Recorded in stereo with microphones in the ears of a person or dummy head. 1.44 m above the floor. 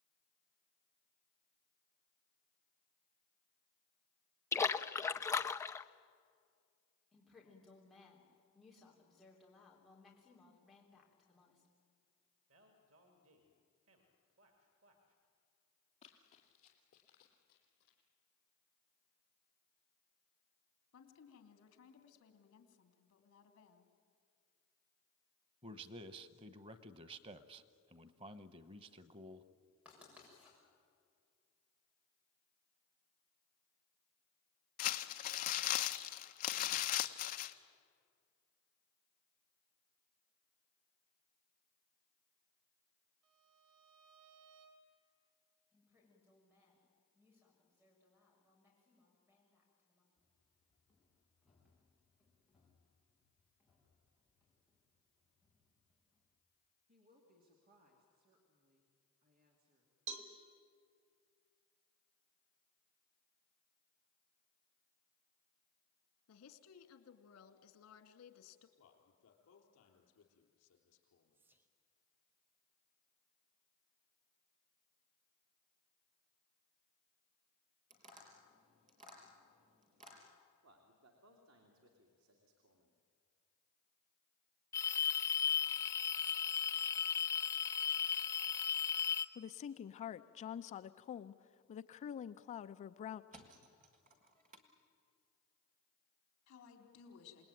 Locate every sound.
4.5 s a splash: 10° left (ahead or behind), 0.6 m
7.1 s a woman speaking: 5° right (ahead or behind), 3.5 m
12.5 s a man speaking: 70° right (ahead or behind), 2.5 m
16.0 s running footsteps: 30° left (ahead or behind), 2.5 m; by 18.0 s 50° left (ahead or behind), 4 m
20.9 s a woman speaking: 70° left (ahead or behind), 2.5 m
25.6 s a man speaking: 25° right (ahead or behind), 1.0 m
29.9 s writing: 10° right (ahead or behind), 7 m
34.8 s crumpling: 40° left (ahead or behind), 0.9 m
43.2 s a violin: 75° right (ahead or behind), 2.5 m
45.7 s a woman speaking: 15° right (ahead or behind), 7.5 m
50.1 s running footsteps: 5° right (ahead or behind), 8.5 m; by 56.4 s 25° right (ahead or behind), 7.5 m
56.9 s a woman speaking: 50° right (ahead or behind), 2.5 m
60.1 s a cowbell: 60° right (ahead or behind), 1.9 m
66.3 s a woman speaking: 80° left, 2 m
68.8 s a man speaking: 75° left (ahead or behind), 4 m
71.3 s whispering: 15° right (ahead or behind), 0.6 m
77.9 s tapping: 45° right (ahead or behind), 5 m
80.6 s a man speaking: 80° right, 2.5 m
84.7 s a phone ringing: 20° left (ahead or behind), 0.6 m
89.3 s a woman speaking: 35° left (ahead or behind), 0.7 m
93.3 s a thud: 40° right (ahead or behind), 1.6 m
96.5 s a woman speaking: 65° left (ahead or behind), 4.5 m